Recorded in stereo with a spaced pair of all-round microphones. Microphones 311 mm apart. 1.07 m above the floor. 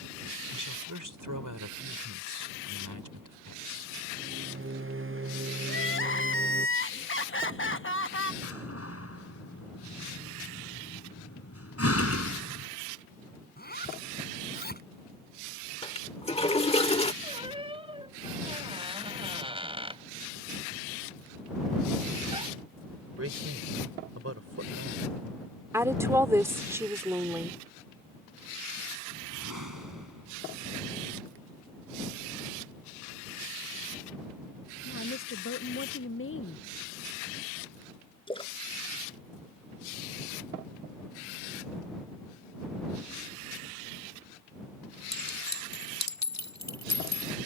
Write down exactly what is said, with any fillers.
We shall first throw out a few hints on the management of about a foot. Added to all this, she was lonely. Now, Mister Burton, what do you mean?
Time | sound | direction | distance
0.5 | a man speaking | 75° right (ahead or behind) | ?
4.2 | a microwave | 40° right (ahead or behind) | ?
5.7 | crying | 40° left (ahead or behind) | ?
8.4 | a door slam | 50° left (ahead or behind) | ?
13.6 | a zipper | 30° left (ahead or behind) | ?
15.8 | a toilet flushing | 20° left (ahead or behind) | ?
17.2 | a squeak | 15° right (ahead or behind) | ?
23.2 | a man speaking | 50° right (ahead or behind) | ?
25.7 | a woman speaking | 10° right (ahead or behind) | ?
29.1 | a whoosh | 80° right | ?
34.9 | a woman speaking | 45° left (ahead or behind) | ?
38.3 | a splash | 15° left (ahead or behind) | ?
45.1 | a clink | 60° left (ahead or behind) | ?